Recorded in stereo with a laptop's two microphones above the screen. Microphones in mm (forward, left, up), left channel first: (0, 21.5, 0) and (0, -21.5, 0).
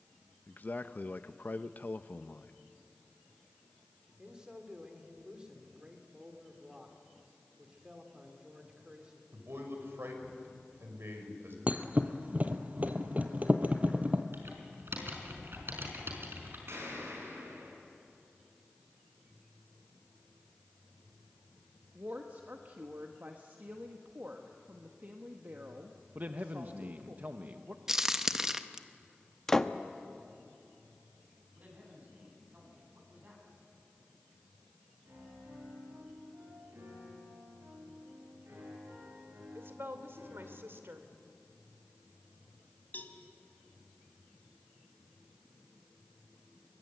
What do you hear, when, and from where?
0.5 s a man speaking: 45° left (ahead or behind), 0.8 m
4.2 s a man speaking: 20° right (ahead or behind), 2.5 m
9.3 s a man speaking: 65° right (ahead or behind), 5 m
11.7 s a thud: 35° right (ahead or behind), 1.6 m
14.3 s typing on a keyboard: 60° right (ahead or behind), 5 m
16.7 s an explosion: 80° right, 7 m
21.9 s a woman speaking: 45° right (ahead or behind), 1.4 m
26.1 s a man speaking: 45° right (ahead or behind), 0.9 m
27.9 s a crack: 15° right (ahead or behind), 0.7 m
29.5 s a door slam: 10° left (ahead or behind), 0.9 m
31.6 s a man speaking: 35° right (ahead or behind), 9 m
35.0 s a piano: 85° right, 9 m
39.5 s a woman speaking: 65° right (ahead or behind), 2.5 m
42.9 s a cowbell: 45° left (ahead or behind), 2.5 m